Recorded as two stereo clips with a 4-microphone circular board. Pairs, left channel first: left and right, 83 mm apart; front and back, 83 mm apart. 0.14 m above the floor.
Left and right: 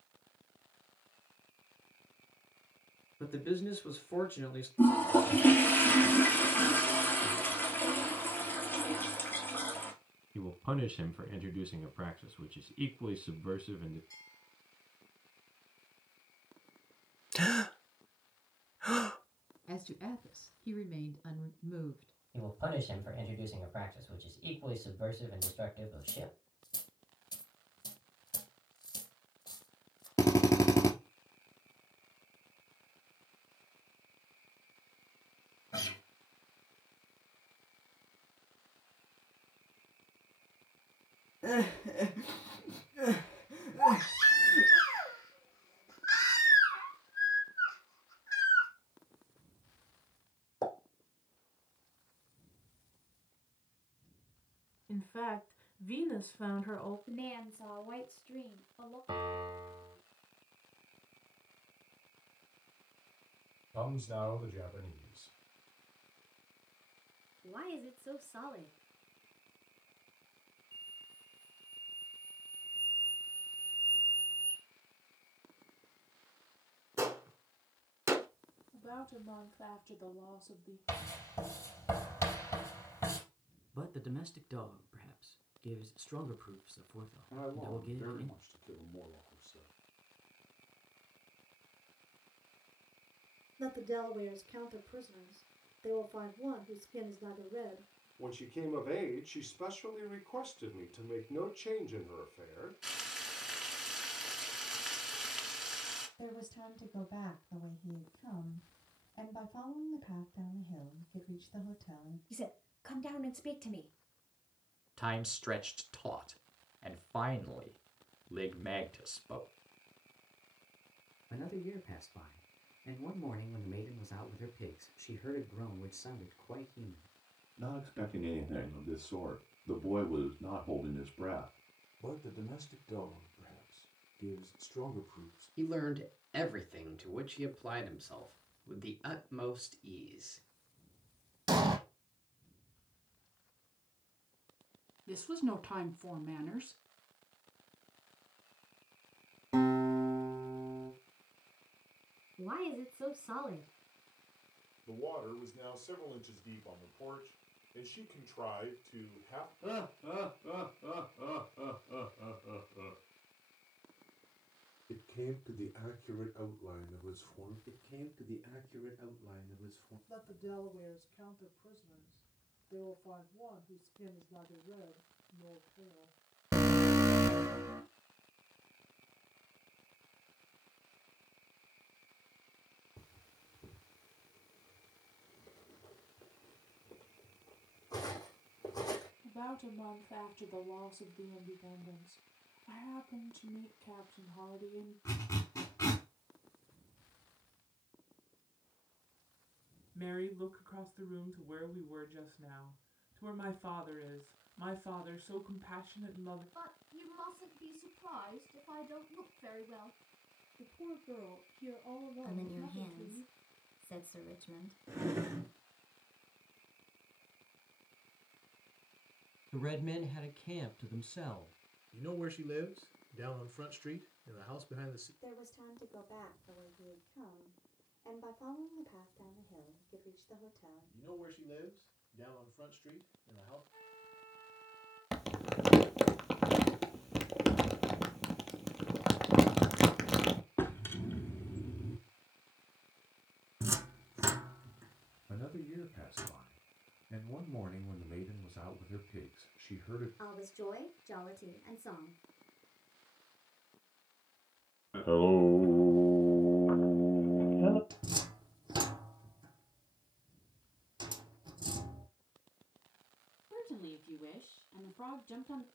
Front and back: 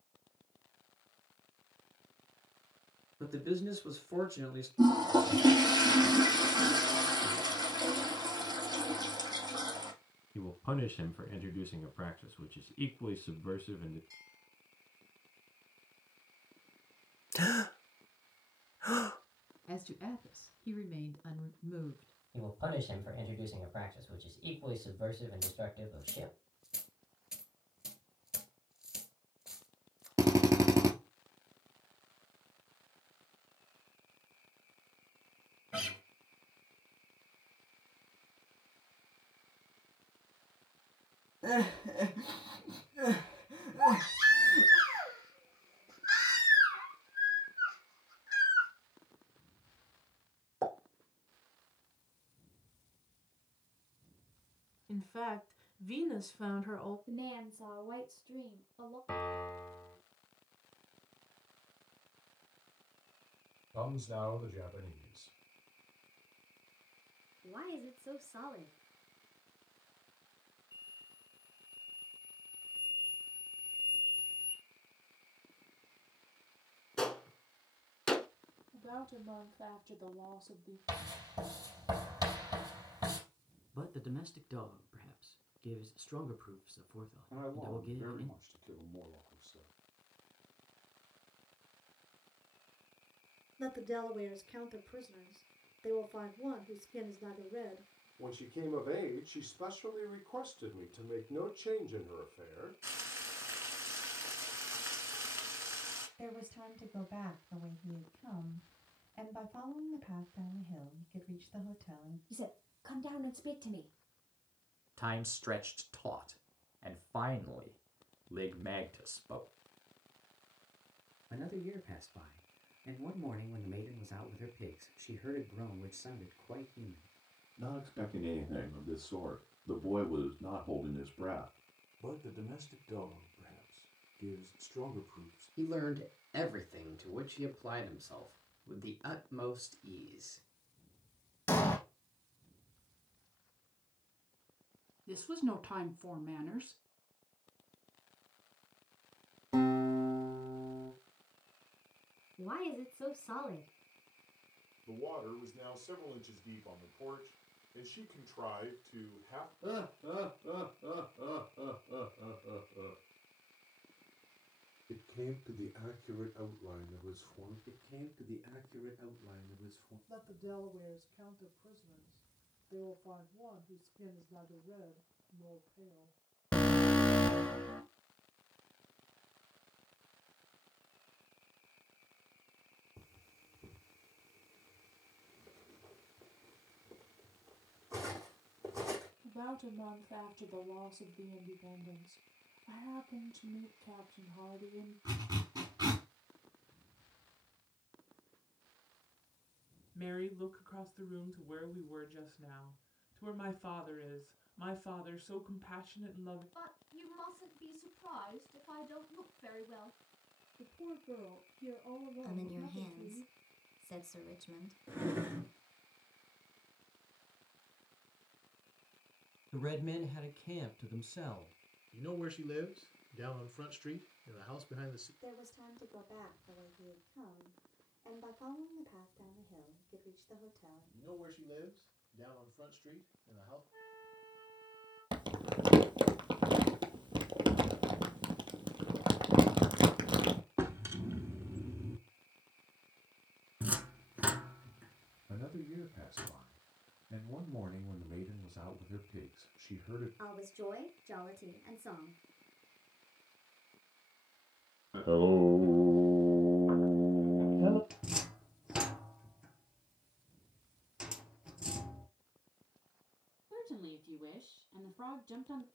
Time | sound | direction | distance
3.2 | a man speaking | 145° left | 2.5 m
4.8 | a toilet flushing | 155° left | 1.6 m
10.3 | a man speaking | 35° right | 1.1 m
14.1 | a bell | 140° left | 4 m
17.3 | a gasp | 10° left | 0.6 m
19.7 | a woman speaking | 45° left | 1.6 m
22.3 | a man speaking | 150° right | 3.5 m
25.4 | a dropped coin | 100° left | 1.3 m
30.2 | a drill | 135° left | 1.1 m
35.7 | a guitar | 105° left | 2.5 m
41.4 | crying | 160° left | 3.5 m
43.8 | a baby crying | 140° left | 3.5 m
50.6 | a pop | 125° left | 3.5 m
54.9 | a woman speaking | 95° left | 1.0 m
57.1 | a woman speaking | 160° left | 3 m
59.1 | a piano | 80° right | 1.5 m
63.7 | a man speaking | 150° right | 3.5 m
67.4 | a woman speaking | 145° right | 1.6 m
70.7 | an explosion | 135° left | 1.4 m
77.0 | a gunshot | 75° right | 0.8 m
78.7 | a woman speaking | 145° left | 4 m
80.9 | writing | 145° left | 4.5 m
83.7 | a man speaking | 135° right | 1.3 m
87.3 | a man speaking | 145° left | 3.5 m
93.6 | a woman speaking | 95° right | 1.7 m
98.2 | a man speaking | 175° left | 3.5 m
102.8 | frying | 170° right | 1.3 m
106.2 | a woman speaking | 110° left | 3.5 m
112.3 | a woman speaking | 175° left | 3 m
115.0 | a man speaking | 165° right | 1.3 m
121.3 | a man speaking | 135° left | 1.8 m
127.6 | a man speaking | 160° right | 3 m
132.0 | a man speaking | 130° left | 3 m
135.6 | a man speaking | 165° right | 2 m
141.5 | an explosion | 60° right | 1.1 m
145.1 | a woman speaking | 135° right | 1.1 m
149.5 | a guitar | 135° right | 2.5 m
152.4 | a woman speaking | 45° right | 1.6 m
154.9 | a man speaking | 140° left | 4 m
159.6 | laughter | 165° left | 3.5 m
164.9 | a man speaking | 145° left | 4 m
167.7 | a man speaking | 135° right | 2.5 m
170.1 | a woman speaking | 145° left | 3.5 m
176.5 | an alarm | 70° right | 1.1 m
183.0 | cutlery clinking | 130° left | 3.5 m
189.2 | a woman speaking | 150° left | 3.5 m
195.1 | a zipper | 145° left | 4 m
199.9 | a woman speaking | 80° right | 1.8 m
206.6 | a woman speaking | 70° right | 1.8 m
210.6 | a woman speaking | 150° right | 3 m
212.2 | a woman speaking | 75° left | 1.0 m
214.9 | a drawer | 130° right | 1.3 m
219.5 | a man speaking | 35° left | 1.1 m
221.9 | a man speaking | 115° right | 1.3 m
225.2 | a woman speaking | 135° left | 4 m
230.9 | a man speaking | 155° left | 3 m
233.7 | a flute | 160° left | 4 m
235.1 | crumpling | straight behind | 0.6 m
240.6 | a drawer | 140° left | 0.8 m
243.6 | a cupboard door | 120° right | 0.6 m
245.3 | a man speaking | 155° left | 2.5 m
250.2 | a woman speaking | 130° left | 1.6 m
254.9 | singing | 155° left | 0.9 m
257.9 | a cupboard door | 100° right | 0.9 m
263.5 | a woman speaking | 155° left | 4.5 m